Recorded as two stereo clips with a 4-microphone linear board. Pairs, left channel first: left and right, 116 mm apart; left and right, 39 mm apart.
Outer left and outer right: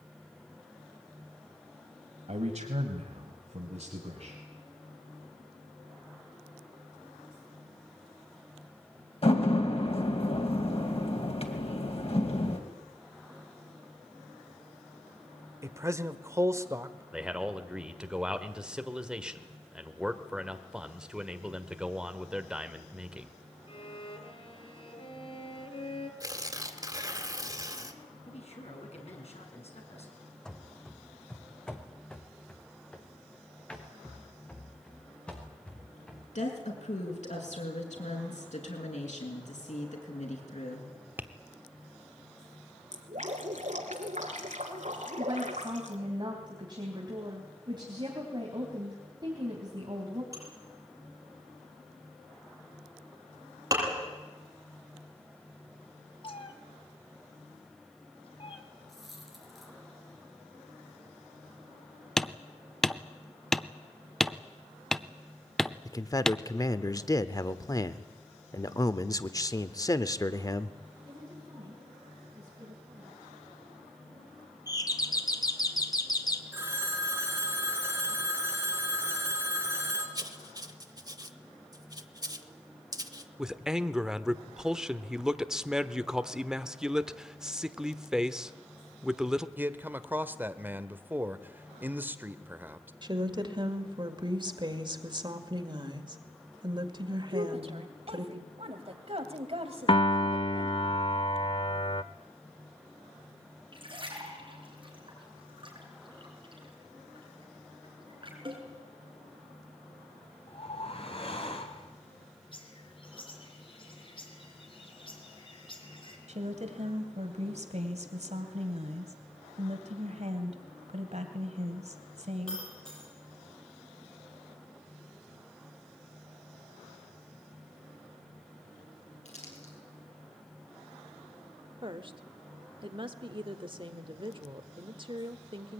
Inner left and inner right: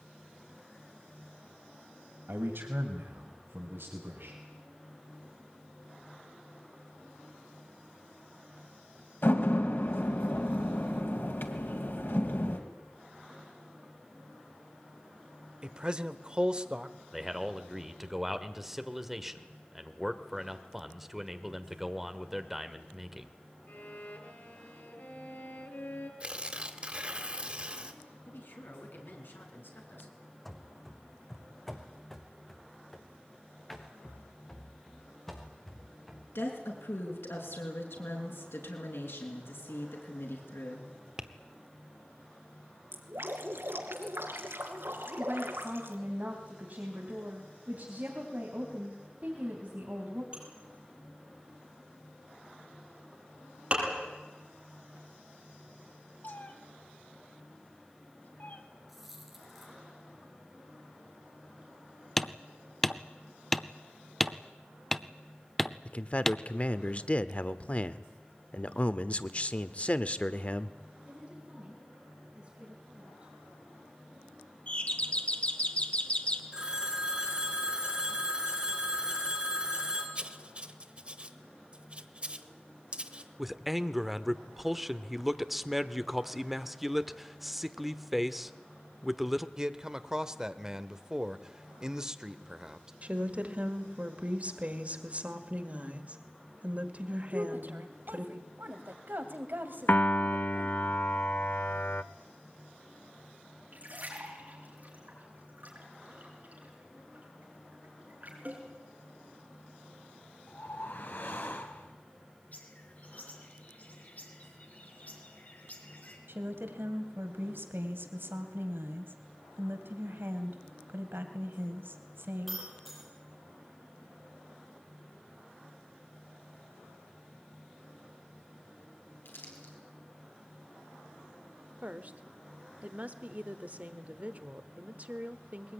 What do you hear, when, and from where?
2.3 s a man speaking: 65° right (ahead or behind), 2.5 m; by 4.4 s 60° right (ahead or behind), 3 m
9.2 s a door slam: 55° left (ahead or behind), 2.5 m
15.6 s a man speaking: 25° right (ahead or behind), 1.1 m
17.1 s a man speaking: 5° right (ahead or behind), 1.6 m
23.7 s a violin: 50° left (ahead or behind), 2.5 m
26.2 s tearing paper: 30° right (ahead or behind), 1.9 m
28.3 s a man speaking: 65° left (ahead or behind), 5 m
30.4 s running footsteps: 5° left (ahead or behind), 1.5 m; by 36.2 s 10° left (ahead or behind), 5 m
36.4 s a woman speaking: 80° left, 5.5 m
41.2 s tapping: 15° right (ahead or behind), 1.1 m
42.9 s dripping: 85° right, 2.5 m
45.2 s a woman speaking: 40° right (ahead or behind), 4 m
50.3 s dishes clattering: 25° right (ahead or behind), 8 m
56.2 s a cat meowing: 50° left (ahead or behind), 1.9 m
58.9 s a dropped coin: centre (ahead or behind), 4 m
62.2 s hammering: 5° left (ahead or behind), 0.6 m
65.8 s a man speaking: 30° left (ahead or behind), 0.9 m
71.1 s a woman speaking: 20° right (ahead or behind), 9 m
74.7 s a doorbell: 30° left (ahead or behind), 1.4 m
76.5 s a phone ringing: 20° right (ahead or behind), 4 m
80.2 s writing: 35° right (ahead or behind), 1.2 m
83.4 s a man speaking: 5° right (ahead or behind), 0.9 m
89.6 s a man speaking: 15° right (ahead or behind), 1.1 m
93.0 s a woman speaking: 40° right (ahead or behind), 1.9 m
97.3 s a woman speaking: 55° right (ahead or behind), 2.5 m
99.9 s a piano: 50° left (ahead or behind), 0.7 m
103.7 s a splash: 40° right (ahead or behind), 6.5 m
110.5 s a whoosh: 55° left (ahead or behind), 2 m
112.5 s a bird: 45° left (ahead or behind), 3.5 m
116.3 s a woman speaking: 70° right (ahead or behind), 2 m
122.5 s breaking glass: 5° left (ahead or behind), 9 m
129.2 s crumpling: 70° left (ahead or behind), 7 m
131.8 s a woman speaking: 45° right (ahead or behind), 1.2 m